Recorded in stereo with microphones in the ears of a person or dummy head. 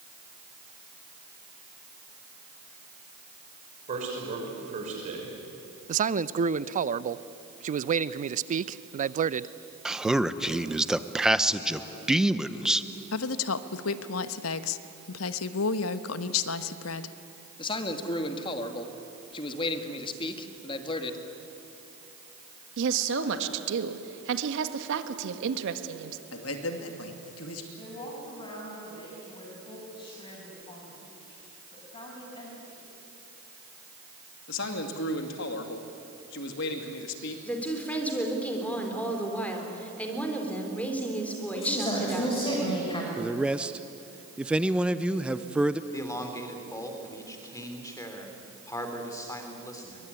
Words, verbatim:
First, the birth of the first day. The silence grew intolerable. She was waiting for me to speak, and I blurted, "Hurricane is the passage of demons." Cover the top with whipped whites of eggs and place a raw yolk on each slice of bread. The silence grew intolerable. She was waiting for me to speak, and I blurted, "He has so much to do, and he has the faculty of interesting himself." I led them that way to his... They walked around the lake where the boat was stranded on the beach, but found it empty. The silence grew intolerable. She was waiting for me to speak. The two friends were looking on all the while, and one of them, raising his voice, shouted out, "For the rest, if any one of you have further..." The elongated bulk of each cane chair harbored a silent listener.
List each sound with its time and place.
3.9 s a man speaking: 40° right (ahead or behind), 6 m
5.9 s a man speaking: 40° right (ahead or behind), 0.5 m
9.8 s a man speaking: 5° right (ahead or behind), 0.8 m
13.1 s a woman speaking: 85° left, 1.1 m
17.6 s a man speaking: 25° left (ahead or behind), 1.9 m
22.8 s a woman speaking: 70° right (ahead or behind), 1.6 m
26.3 s a man speaking: 75° left (ahead or behind), 2.5 m
27.8 s a woman speaking: 35° left (ahead or behind), 7 m
34.5 s a man speaking: 70° left (ahead or behind), 2 m
37.5 s a woman speaking: 10° left (ahead or behind), 4 m
41.5 s a woman speaking: 30° left (ahead or behind), 6.5 m
43.2 s a man speaking: 5° right (ahead or behind), 0.6 m
45.9 s a man speaking: 20° left (ahead or behind), 3 m